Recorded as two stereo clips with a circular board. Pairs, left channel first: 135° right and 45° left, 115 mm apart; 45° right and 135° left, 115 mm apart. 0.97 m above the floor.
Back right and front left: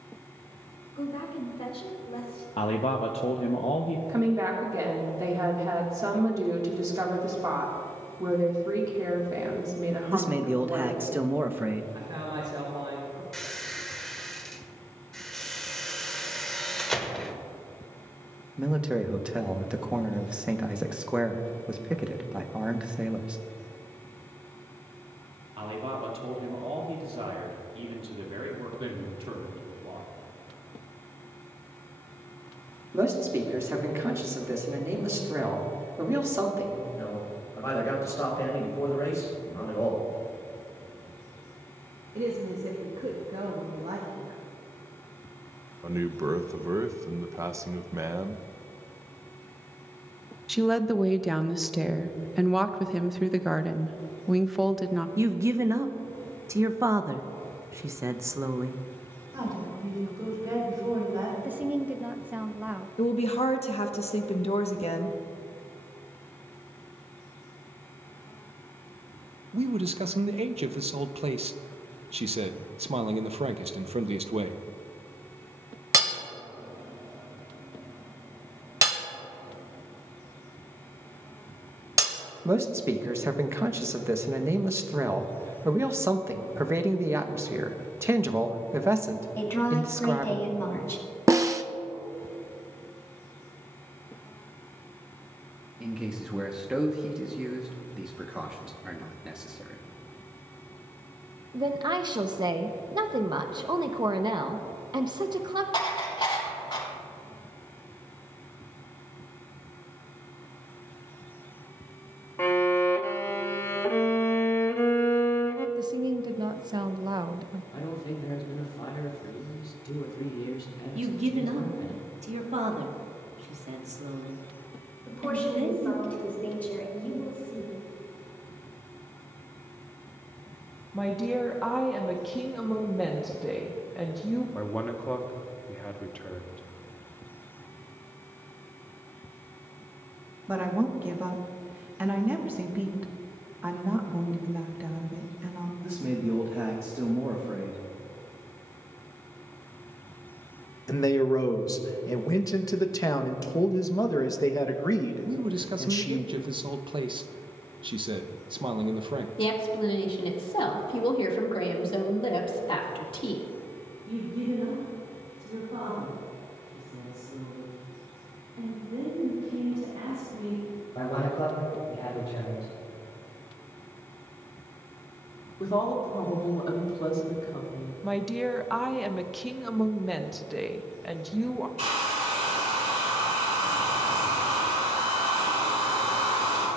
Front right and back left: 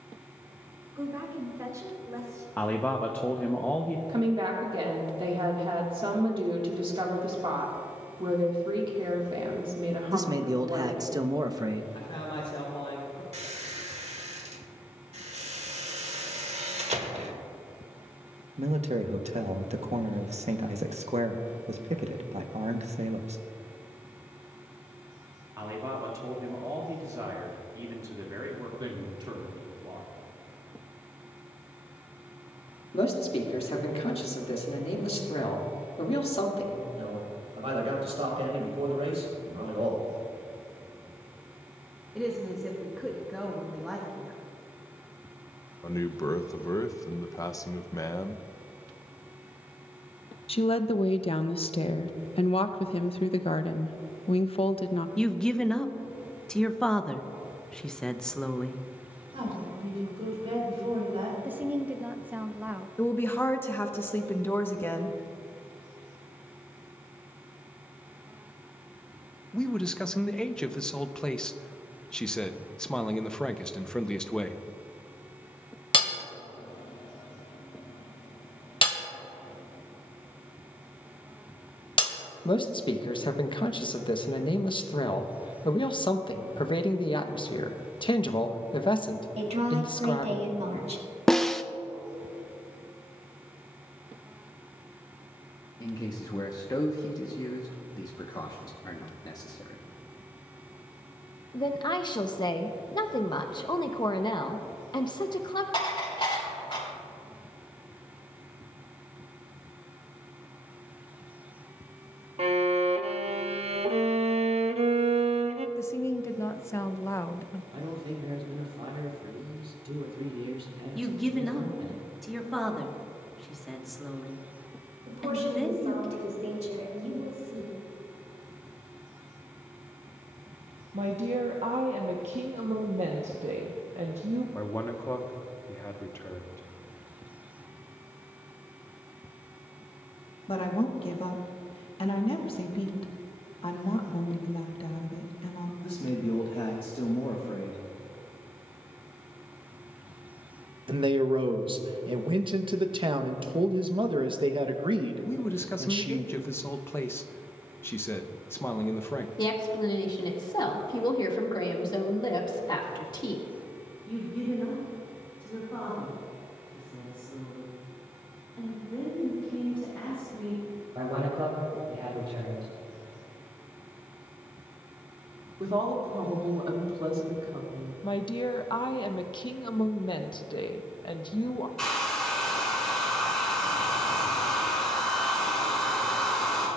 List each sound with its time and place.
0.9 s a woman speaking: 165° right, 3 m
2.6 s a man speaking: 120° right, 0.7 m
4.1 s a woman speaking: 100° left, 1.5 m
10.1 s a man speaking: 105° left, 0.7 m
11.9 s a man speaking: 5° right, 3.5 m
13.3 s a squeak: 140° left, 1.3 m
18.6 s a man speaking: 125° left, 1.0 m
25.6 s a man speaking: 75° left, 2 m
28.8 s a man speaking: 85° left, 2 m
32.9 s a man speaking: 20° right, 1.9 m
37.0 s a man speaking: 165° left, 4.5 m
42.1 s a woman speaking: 50° left, 1.4 m
45.8 s a man speaking: straight ahead, 0.6 m
50.5 s a woman speaking: 40° right, 0.6 m
55.2 s a woman speaking: 30° left, 0.6 m
59.3 s a woman speaking: 100° left, 4.5 m
61.4 s a woman speaking: 90° left, 0.6 m
63.0 s a woman speaking: 115° right, 1.1 m
69.5 s a man speaking: 40° left, 0.6 m
75.9 s hammering: 15° right, 1.2 m
82.5 s a man speaking: 15° right, 0.8 m
89.4 s a woman speaking: 160° left, 1.7 m
91.3 s a snare drum: 40° left, 0.5 m
95.8 s a man speaking: 30° right, 0.9 m
101.5 s a woman speaking: straight ahead, 0.7 m
105.7 s dishes clattering: 90° right, 5 m
112.4 s a violin: 155° left, 0.6 m
115.8 s a woman speaking: 15° left, 0.6 m
117.7 s a man speaking: 175° left, 2.5 m
121.0 s a woman speaking: 45° left, 1.4 m
125.1 s a woman speaking: 150° left, 3 m
130.9 s a woman speaking: 135° left, 1.0 m
134.6 s a man speaking: 70° right, 0.9 m
140.5 s a woman speaking: 25° right, 1.1 m
145.8 s a man speaking: 15° right, 1.3 m
150.9 s a man speaking: 170° left, 0.8 m
155.2 s a man speaking: 20° left, 0.7 m
159.4 s a woman speaking: 95° right, 2 m
164.1 s a woman speaking: 35° left, 4.5 m
170.9 s a man speaking: straight behind, 4 m
175.6 s a woman speaking: straight behind, 2 m
178.0 s a woman speaking: 40° right, 0.8 m
181.8 s a hair dryer: 40° left, 5 m